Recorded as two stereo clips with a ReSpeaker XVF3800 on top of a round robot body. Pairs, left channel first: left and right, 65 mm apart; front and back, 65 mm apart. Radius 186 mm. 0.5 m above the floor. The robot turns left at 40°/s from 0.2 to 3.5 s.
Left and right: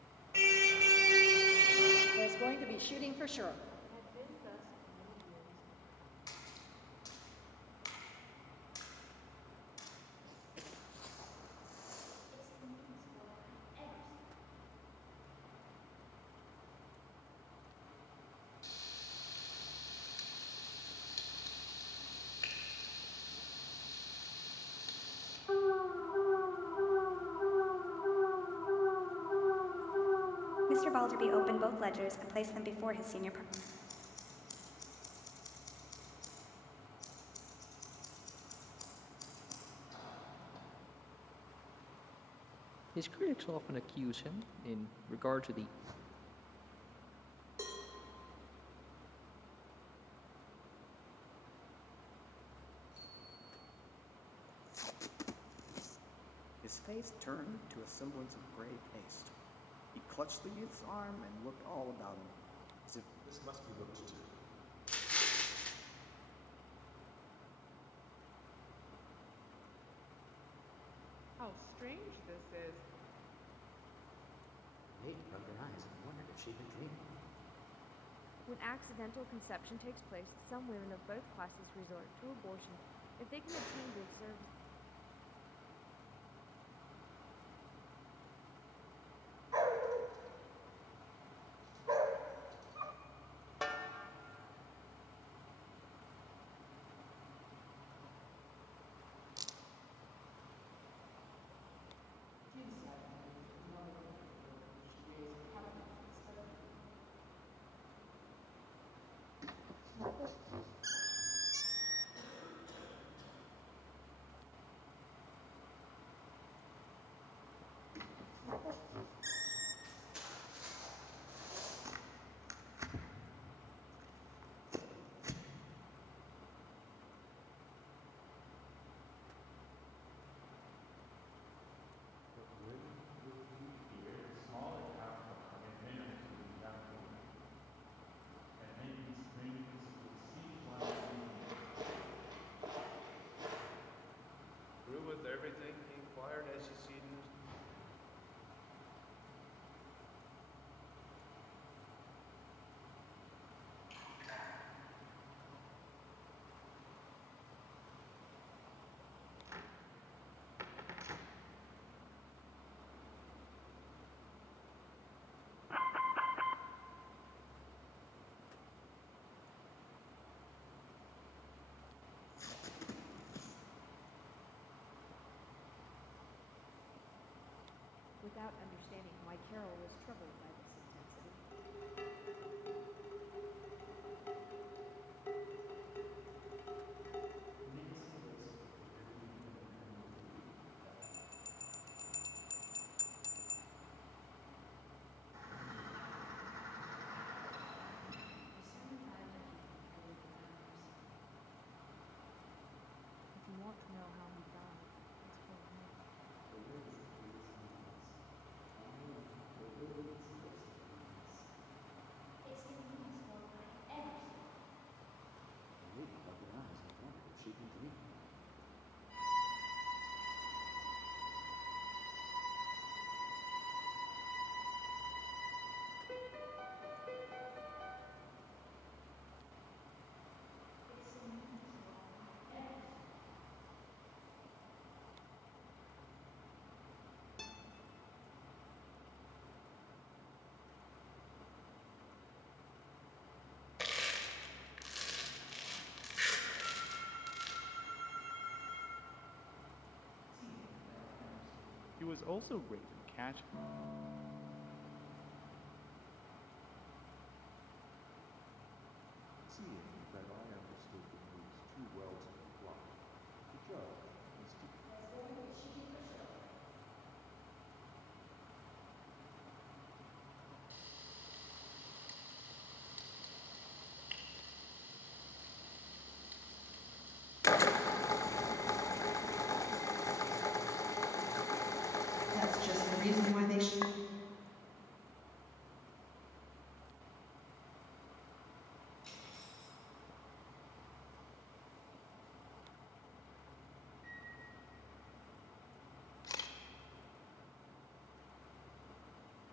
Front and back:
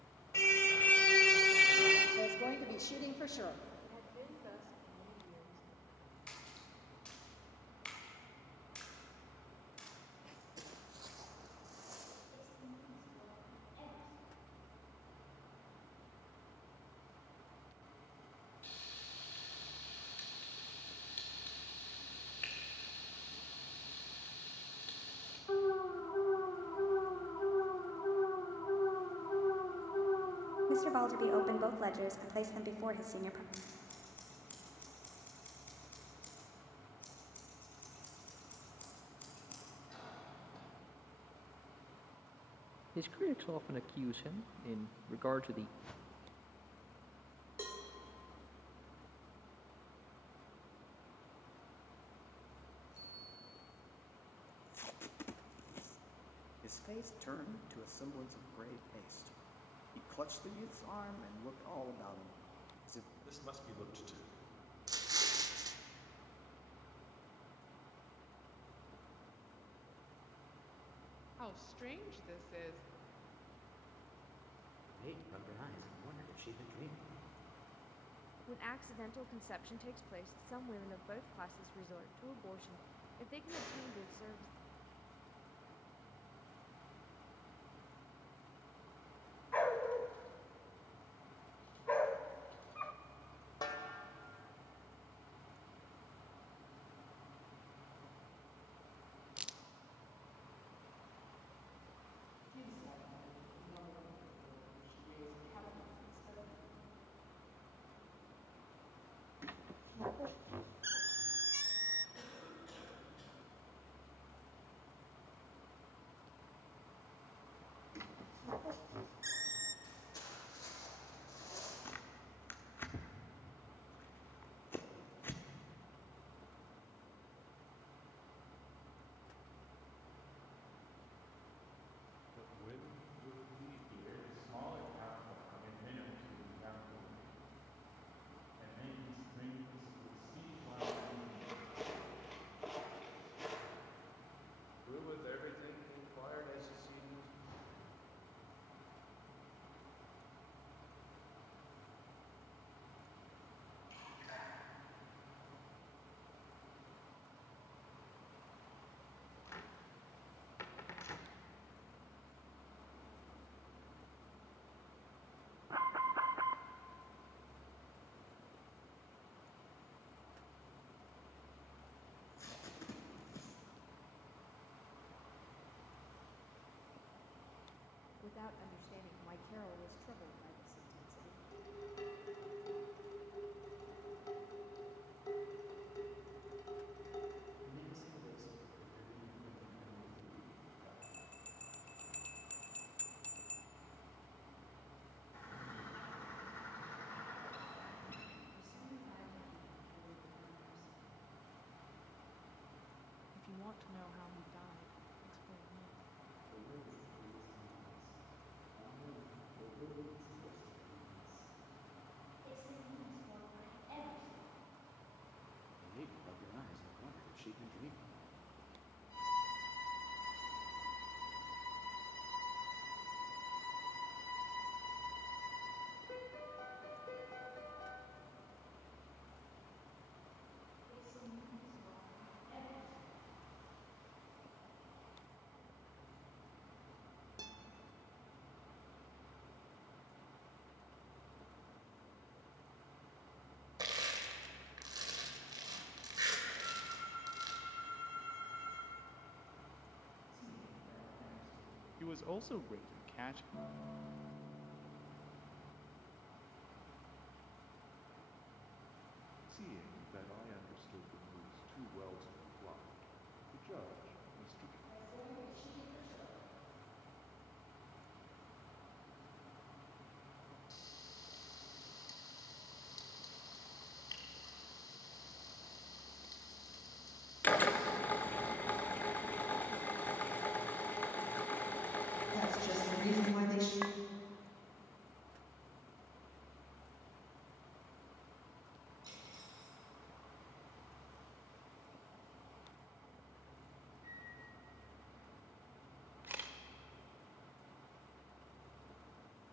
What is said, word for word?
It's going to be shooting for sure. Mister Balderby opened both ledgers and placed them before his senior partner. His critics often accuse him, in regard to the His face turned to a semblance of grave haste. He clutched the youth's arm and looked all about him, as if this must be looked to. How strange this is. The maiden rubbed her eyes and wondered if she'd been dreaming. When accidental conception takes place, some women of both classes resort to abortion if they can obtain good service. She decided that it was another of the four where she gazed cavitiously studying him. But when will it be here? The smaller capital are endemic to the capital region. And many springs with siege-like regions. Through with everything, he inquired as he seated his... Without understanding why Carol was troubled by this intensity. Witnessing this, the dreamy women turned to flee. The seventy-five gentlemen carried the final proceeding. If you want to know how he died, let's play Riddle. A riddle is the greatest of knowledge. On earth, a riddle is first appearance. It's the meanest one I ever saw. The maiden rubbed her eyes and wondered if she'd been dreaming. It's the meanest one I ever saw. Seeing that I understood. He was also great in catching. Seeing that I understood the news too well to comply, the judge, Mister That's going to be shooting for sure. That's just the reason why they should.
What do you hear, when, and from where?
0.3 s a car horn: 45° right, 2 m; by 2.1 s 110° right, 2 m
2.2 s a woman speaking: 55° left, 1.6 m; by 3.6 s straight ahead, 1.6 m
3.8 s a woman speaking: 140° right, 2.5 m
6.3 s a splash: 75° left, 3 m
10.2 s footsteps: 100° right, 0.6 m; by 12.2 s 145° left, 3 m
12.3 s a woman speaking: 5° left, 9 m
18.6 s frying: 60° left, 3 m
25.5 s an alarm: 25° left, 0.9 m
30.7 s a woman speaking: 175° left, 1.7 m
33.5 s scissors: 65° left, 3 m
39.9 s a cough: 80° left, 4.5 m
43.0 s a man speaking: 175° right, 0.6 m
45.8 s a whoosh: 75° right, 1.3 m
47.6 s a cowbell: 130° right, 3 m
52.9 s a bicycle bell: 20° right, 8 m
54.5 s tape being pulled: 50° left, 0.7 m
56.6 s a man speaking: 45° left, 1.2 m
63.2 s a man speaking: 90° right, 3.5 m
64.9 s an explosion: 160° left, 0.8 m
71.4 s a woman speaking: 85° right, 1.4 m
74.9 s a man speaking: 125° left, 1.9 m
78.5 s a woman speaking: 50° left, 0.7 m
83.5 s a gunshot: 60° left, 9.5 m
89.5 s a dog barking: 65° right, 0.7 m
93.6 s a snare drum: straight ahead, 2.5 m
99.4 s a crack: 105° right, 0.7 m
102.5 s a woman speaking: 45° right, 6.5 m
109.4 s a squeak: 125° right, 0.6 m
112.2 s a cough: 90° left, 6.5 m
118.0 s a squeak: 135° right, 0.9 m
119.8 s footsteps: 10° right, 7.5 m; by 121.8 s 30° right, 8 m
121.8 s tearing paper: 55° right, 1.4 m
132.3 s a man speaking: 85° right, 2.5 m
133.9 s a man speaking: 155° right, 3.5 m
140.4 s a drawer: 90° right, 4 m
144.9 s a man speaking: 10° left, 3 m
147.4 s a whoosh: 20° left, 6.5 m
153.9 s dripping: 5° left, 10 m
159.4 s a cupboard door: 45° right, 1.4 m
165.7 s an alarm: 165° right, 0.7 m
172.1 s tape being pulled: 45° left, 1.9 m
178.2 s a woman speaking: 35° left, 1.1 m
181.5 s dishes clattering: 30° left, 2.5 m
187.7 s a man speaking: 150° right, 8 m
191.0 s a bell: 70° left, 0.6 m
195.3 s a bird: 50° right, 6 m
198.5 s a woman speaking: straight behind, 6 m
203.3 s a woman speaking: 95° right, 0.9 m
206.5 s a man speaking: 140° left, 9.5 m
212.4 s a woman speaking: 175° right, 4 m
215.8 s a man speaking: 90° right, 1.5 m
219.1 s a violin: 25° left, 7.5 m
226.1 s a piano: 15° right, 3 m
230.9 s a woman speaking: 50° left, 6.5 m
237.4 s a guitar: 175° left, 1.5 m
243.8 s crushing: straight behind, 2 m
246.6 s a phone ringing: 160° left, 9 m
250.3 s a man speaking: 15° right, 7 m
252.0 s a man speaking: 55° left, 0.7 m
253.5 s a guitar: 55° left, 2.5 m
259.5 s a man speaking: 110° right, 1.4 m
264.9 s a woman speaking: 40° left, 9.5 m
270.7 s frying: 30° right, 1.6 m
277.4 s a drill: 60° left, 1.2 m
282.3 s a woman speaking: 10° right, 6.5 m
283.8 s a clink: 110° left, 0.7 m
289.0 s cutlery clinking: 170° left, 4.5 m
294.0 s a microwave: straight behind, 7.5 m
296.2 s a camera shutter: 120° left, 0.8 m